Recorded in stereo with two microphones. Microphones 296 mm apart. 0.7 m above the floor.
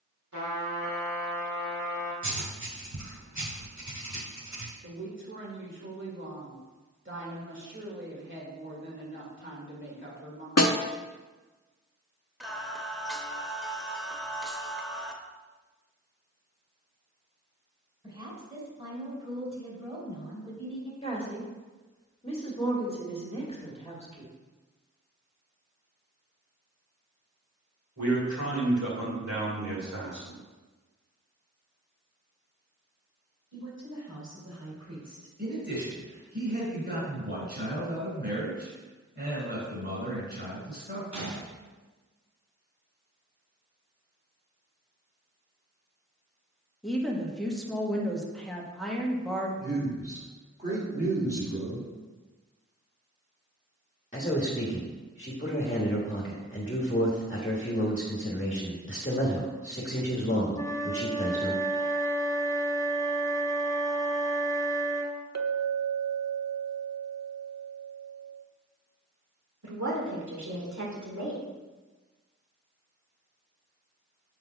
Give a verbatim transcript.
The weeks were unusually long. Dinah must surely have had more than enough time to make up her mind. Perhaps this final cruelty of Ronan would be the interesting. Missus Morganson is an excellent housekeeper. We're trying to hunt down the assassin. He went to the house of the high priest. In addition, he had begotten one child out of marriage, and left the mother and child to suffer. Even the few small windows had iron barred. News. Great news, bro. As I was speaking, she put her hand in her pocket and drew forth, after a few moments' consideration, a stiletto six inches long, which she placed on. But what a picture she had attempted to make.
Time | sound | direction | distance
0.3 | a trumpet | 75° right (ahead or behind) | 1.6 m
2.2 | writing | 70° right (ahead or behind) | 1.2 m
4.8 | a woman speaking | 40° right (ahead or behind) | 2.5 m
10.6 | a snare drum | 60° left (ahead or behind) | 0.6 m
12.4 | singing | centre (ahead or behind) | 0.9 m
18.0 | a woman speaking | 20° right (ahead or behind) | 2.5 m
21.0 | a woman speaking | 20° left (ahead or behind) | 1.8 m
28.0 | a man speaking | 75° right (ahead or behind) | 2.5 m
33.5 | a woman speaking | 60° right (ahead or behind) | 3 m
35.4 | a man speaking | 35° right (ahead or behind) | 3.5 m
41.1 | a gunshot | 70° right (ahead or behind) | 2.5 m
46.8 | a woman speaking | centre (ahead or behind) | 1.0 m
49.6 | a man speaking | 35° right (ahead or behind) | 2.5 m
54.1 | a man speaking | 25° left (ahead or behind) | 1.2 m
60.5 | a flute | 10° left (ahead or behind) | 0.6 m
65.3 | a clink | 65° right (ahead or behind) | 0.5 m
69.6 | a woman speaking | 70° right (ahead or behind) | 2 m